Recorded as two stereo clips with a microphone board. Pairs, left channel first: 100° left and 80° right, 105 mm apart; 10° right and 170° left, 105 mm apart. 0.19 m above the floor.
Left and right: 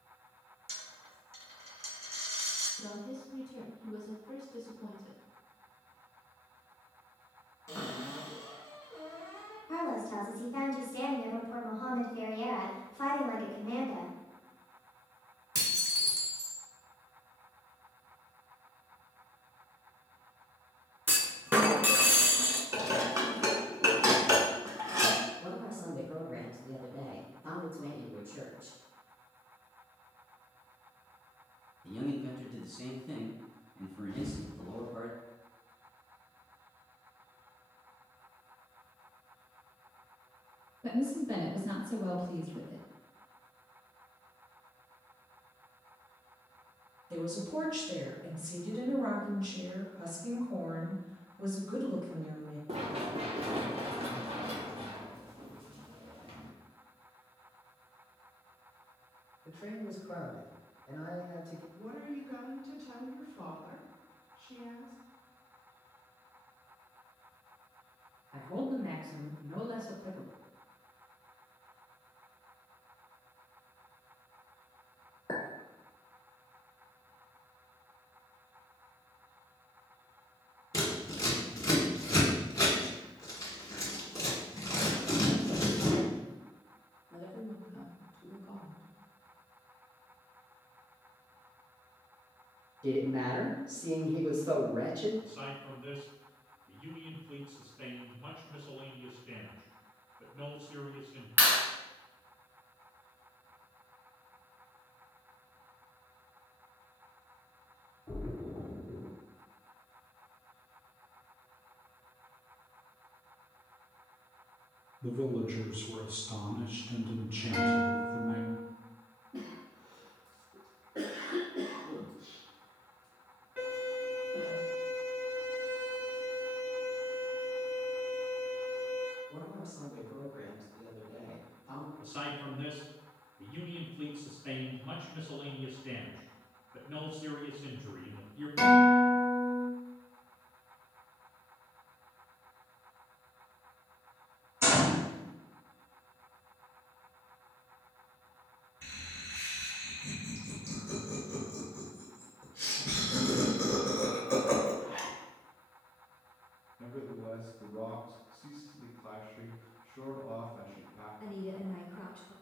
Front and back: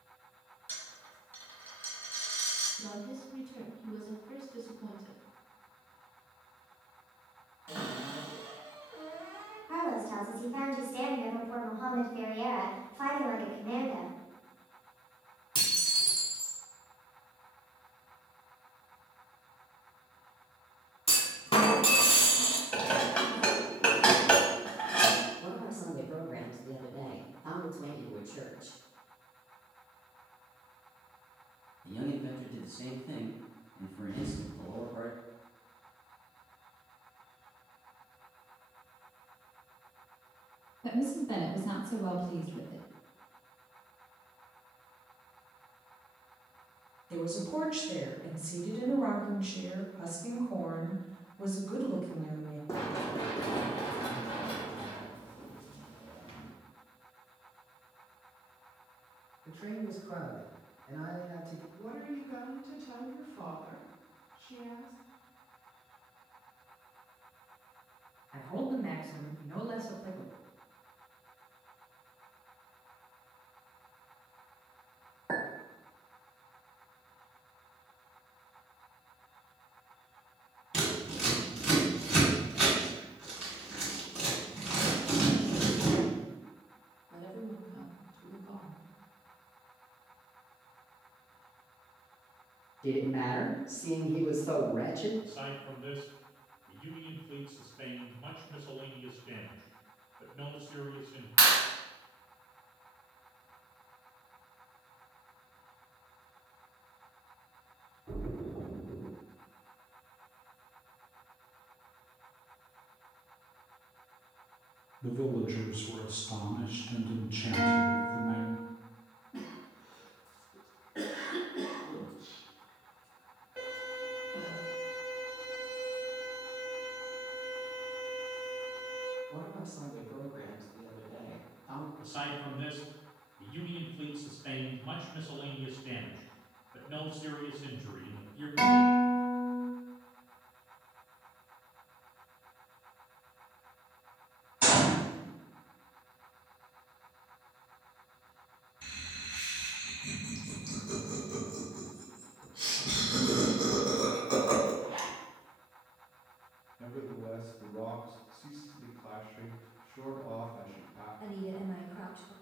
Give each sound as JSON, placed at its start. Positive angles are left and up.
{"t": 0.7, "sound": "a dropped coin", "azimuth_deg": -85, "distance_m": 0.9}
{"t": 2.8, "sound": "a woman speaking", "azimuth_deg": 85, "distance_m": 1.8}
{"t": 7.7, "sound": "a cupboard door", "azimuth_deg": 120, "distance_m": 1.3}
{"t": 9.7, "sound": "a woman speaking", "azimuth_deg": 105, "distance_m": 1.7}
{"t": 15.6, "sound": "dishes clattering", "azimuth_deg": -40, "distance_m": 1.2}
{"t": 21.1, "sound": "a clunk", "azimuth_deg": -10, "distance_m": 0.6}
{"t": 22.7, "sound": "dishes clattering", "azimuth_deg": -80, "distance_m": 0.8}
{"t": 25.4, "sound": "a woman speaking", "azimuth_deg": -130, "distance_m": 1.5}
{"t": 31.8, "sound": "a man speaking", "azimuth_deg": 10, "distance_m": 1.4}
{"t": 34.1, "sound": "a thud", "azimuth_deg": -65, "distance_m": 2.0}
{"t": 40.8, "sound": "a woman speaking", "azimuth_deg": -55, "distance_m": 1.5}
{"t": 47.1, "sound": "a woman speaking", "azimuth_deg": -110, "distance_m": 1.8}
{"t": 52.7, "sound": "running footsteps", "azimuth_deg": -75, "distance_m": 0.7}
{"t": 59.5, "sound": "a man speaking", "azimuth_deg": 120, "distance_m": 1.7}
{"t": 61.7, "sound": "a woman speaking", "azimuth_deg": -115, "distance_m": 1.5}
{"t": 68.3, "sound": "a man speaking", "azimuth_deg": -95, "distance_m": 1.5}
{"t": 75.3, "sound": "a clink", "azimuth_deg": 125, "distance_m": 1.2}
{"t": 80.7, "sound": "scissors", "azimuth_deg": 85, "distance_m": 1.9}
{"t": 87.1, "sound": "a woman speaking", "azimuth_deg": 160, "distance_m": 1.5}
{"t": 92.8, "sound": "a woman speaking", "azimuth_deg": -60, "distance_m": 1.8}
{"t": 95.2, "sound": "a man speaking", "azimuth_deg": -140, "distance_m": 1.0}
{"t": 101.4, "sound": "a clap", "azimuth_deg": -140, "distance_m": 1.6}
{"t": 108.1, "sound": "a splash", "azimuth_deg": 95, "distance_m": 1.3}
{"t": 115.0, "sound": "a man speaking", "azimuth_deg": -50, "distance_m": 1.1}
{"t": 117.5, "sound": "a guitar", "azimuth_deg": -30, "distance_m": 1.3}
{"t": 119.3, "sound": "a cough", "azimuth_deg": -95, "distance_m": 1.4}
{"t": 123.6, "sound": "a violin", "azimuth_deg": -135, "distance_m": 1.5}
{"t": 129.3, "sound": "a woman speaking", "azimuth_deg": 125, "distance_m": 1.7}
{"t": 132.0, "sound": "a man speaking", "azimuth_deg": -130, "distance_m": 1.5}
{"t": 138.6, "sound": "a guitar", "azimuth_deg": 115, "distance_m": 1.7}
{"t": 144.6, "sound": "a gunshot", "azimuth_deg": -125, "distance_m": 1.4}
{"t": 148.8, "sound": "laughter", "azimuth_deg": 165, "distance_m": 1.5}
{"t": 154.8, "sound": "a zipper", "azimuth_deg": 170, "distance_m": 1.0}
{"t": 156.8, "sound": "a man speaking", "azimuth_deg": 55, "distance_m": 1.6}
{"t": 161.2, "sound": "a woman speaking", "azimuth_deg": 35, "distance_m": 1.1}